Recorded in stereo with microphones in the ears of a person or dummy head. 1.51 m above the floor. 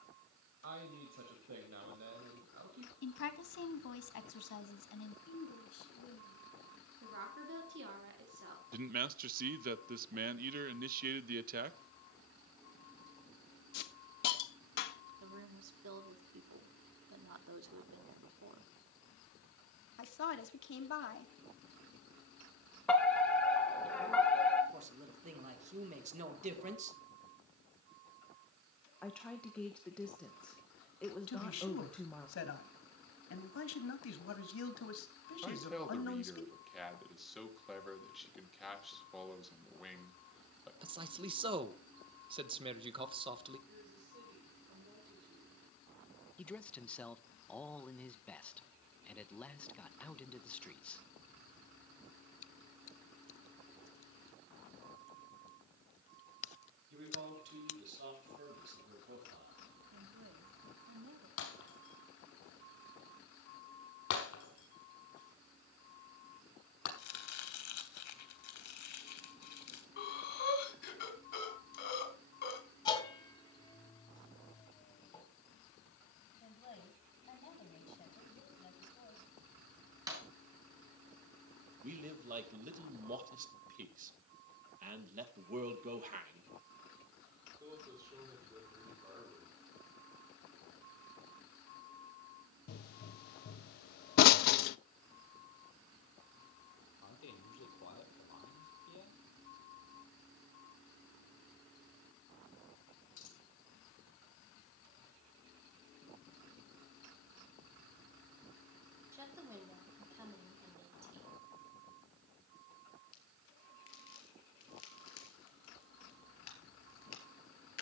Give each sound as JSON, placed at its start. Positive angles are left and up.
{"t": 0.6, "sound": "a man speaking", "side_deg": -75, "distance_m": 2.0}
{"t": 3.0, "sound": "a woman speaking", "side_deg": 75, "distance_m": 1.7}
{"t": 5.3, "sound": "a woman speaking", "side_deg": 85, "distance_m": 3.5}
{"t": 7.0, "sound": "a woman speaking", "side_deg": -65, "distance_m": 4.0}
{"t": 8.7, "sound": "a man speaking", "side_deg": -45, "distance_m": 0.8}
{"t": 13.7, "sound": "a hiss", "side_deg": 60, "distance_m": 1.2}
{"t": 15.2, "sound": "a woman speaking", "side_deg": -80, "distance_m": 1.5}
{"t": 20.0, "sound": "a woman speaking", "side_deg": 70, "distance_m": 1.9}
{"t": 22.9, "sound": "a fire alarm", "side_deg": 10, "distance_m": 3.0}
{"t": 24.7, "sound": "a man speaking", "side_deg": -40, "distance_m": 2.5}
{"t": 29.0, "sound": "a woman speaking", "side_deg": 5, "distance_m": 1.4}
{"t": 31.3, "sound": "a man speaking", "side_deg": 85, "distance_m": 2.0}
{"t": 35.4, "sound": "a man speaking", "side_deg": 0, "distance_m": 2.5}
{"t": 40.8, "sound": "a man speaking", "side_deg": -30, "distance_m": 1.3}
{"t": 43.7, "sound": "a woman speaking", "side_deg": -60, "distance_m": 4.5}
{"t": 46.4, "sound": "a man speaking", "side_deg": 10, "distance_m": 0.7}
{"t": 52.4, "sound": "chewing", "side_deg": 40, "distance_m": 0.6}
{"t": 56.9, "sound": "a man speaking", "side_deg": -65, "distance_m": 9.5}
{"t": 59.9, "sound": "a woman speaking", "side_deg": -80, "distance_m": 1.7}
{"t": 61.4, "sound": "breaking glass", "side_deg": 80, "distance_m": 5.0}
{"t": 67.0, "sound": "chopping", "side_deg": 65, "distance_m": 1.2}
{"t": 70.0, "sound": "breathing", "side_deg": 60, "distance_m": 3.5}
{"t": 72.8, "sound": "a bell", "side_deg": 25, "distance_m": 2.5}
{"t": 76.4, "sound": "a woman speaking", "side_deg": 30, "distance_m": 9.0}
{"t": 80.1, "sound": "breaking glass", "side_deg": -20, "distance_m": 5.5}
{"t": 81.8, "sound": "a man speaking", "side_deg": -45, "distance_m": 1.9}
{"t": 87.6, "sound": "a man speaking", "side_deg": -20, "distance_m": 7.0}
{"t": 92.7, "sound": "a pop", "side_deg": 55, "distance_m": 0.5}
{"t": 97.0, "sound": "a man speaking", "side_deg": 85, "distance_m": 5.0}
{"t": 103.2, "sound": "a dropped coin", "side_deg": 45, "distance_m": 8.5}
{"t": 109.1, "sound": "a woman speaking", "side_deg": -15, "distance_m": 4.0}
{"t": 113.1, "sound": "a crack", "side_deg": 85, "distance_m": 3.5}